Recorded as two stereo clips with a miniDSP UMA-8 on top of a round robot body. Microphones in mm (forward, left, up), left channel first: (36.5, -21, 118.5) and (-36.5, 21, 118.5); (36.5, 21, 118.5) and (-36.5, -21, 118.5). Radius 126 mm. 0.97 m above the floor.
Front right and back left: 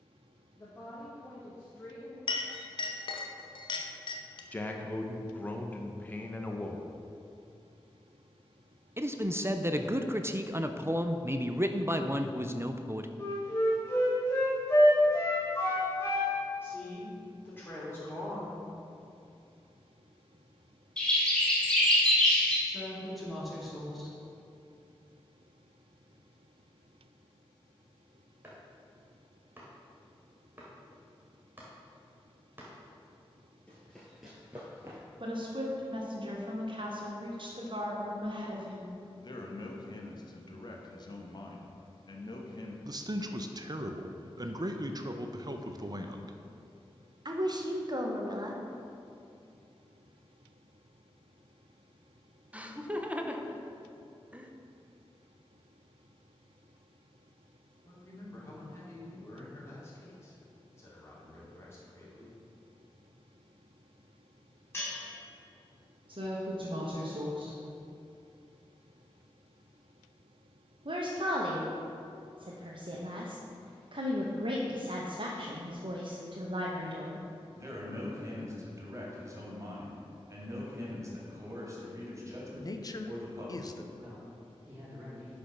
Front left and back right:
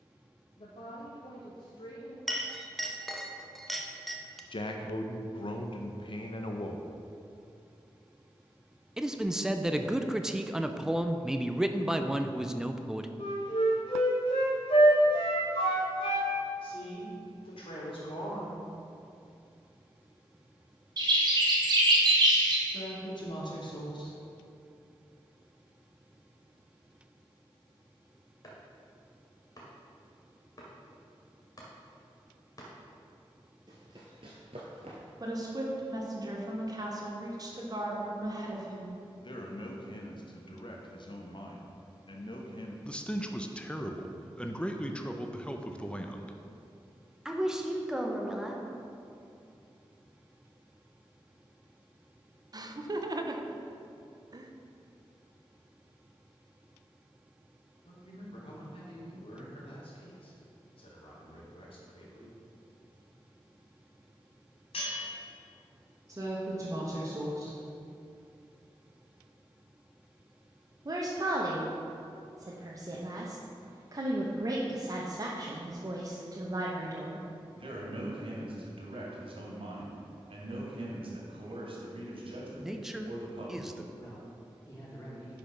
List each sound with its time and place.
0.6 s a woman speaking: 30° left, 1.8 m
2.3 s a clink: 60° right, 0.7 m
4.5 s a man speaking: 40° left, 0.8 m
9.0 s a man speaking: 135° left, 0.6 m
13.2 s a flute: 30° left, 0.8 m
16.6 s a woman speaking: 35° left, 3.5 m
21.0 s a bird: 110° right, 1.9 m
22.7 s a woman speaking: 60° left, 2.5 m
28.4 s chopping: 80° left, 1.8 m
33.7 s running footsteps: 105° right, 1.3 m; by 35.0 s 160° right, 1.2 m
35.2 s a woman speaking: 165° left, 1.9 m
39.2 s a man speaking: 5° left, 1.4 m
42.9 s a man speaking: 110° left, 0.6 m
47.2 s a woman speaking: 130° left, 1.3 m
52.5 s laughter: 140° right, 1.0 m
57.9 s a man speaking: 30° left, 2.5 m
64.7 s a bell: 35° left, 3 m
66.1 s a woman speaking: 155° left, 1.6 m
70.8 s a woman speaking: 165° left, 1.1 m
77.5 s a man speaking: 155° right, 2.5 m
82.6 s a man speaking: 65° right, 0.9 m
84.0 s a man speaking: 85° left, 3.5 m